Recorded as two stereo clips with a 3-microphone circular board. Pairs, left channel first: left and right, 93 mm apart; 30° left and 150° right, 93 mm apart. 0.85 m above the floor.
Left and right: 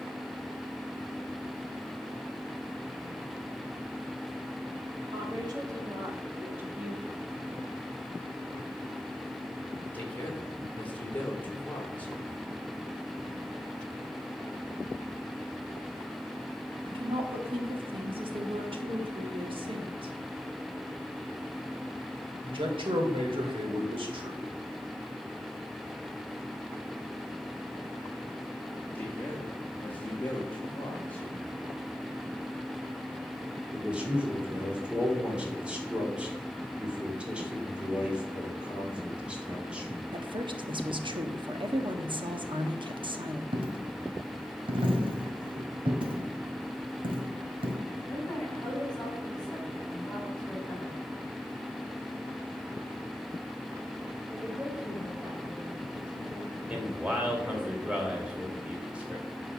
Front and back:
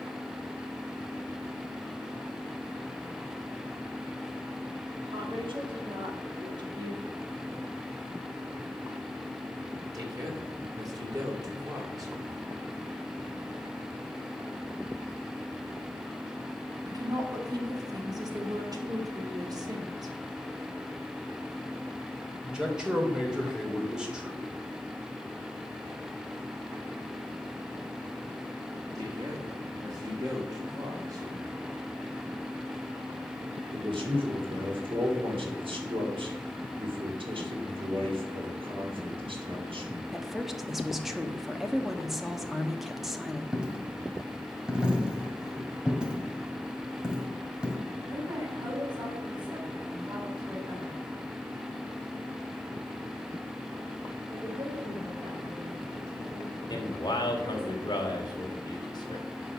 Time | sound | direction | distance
5.1 | a woman speaking | 130° right | 2.5 m
9.9 | a man speaking | 160° left | 2.5 m
16.8 | a woman speaking | 105° right | 1.9 m
22.4 | a man speaking | 70° right | 2.5 m
28.9 | a man speaking | 165° left | 1.7 m
33.7 | a man speaking | 170° right | 2.5 m
40.1 | a woman speaking | 65° right | 1.2 m
43.5 | a dropped coin | 70° right | 1.7 m
48.1 | a woman speaking | 170° left | 5 m
54.3 | a woman speaking | 170° right | 5.5 m
56.7 | a man speaking | 10° right | 2.5 m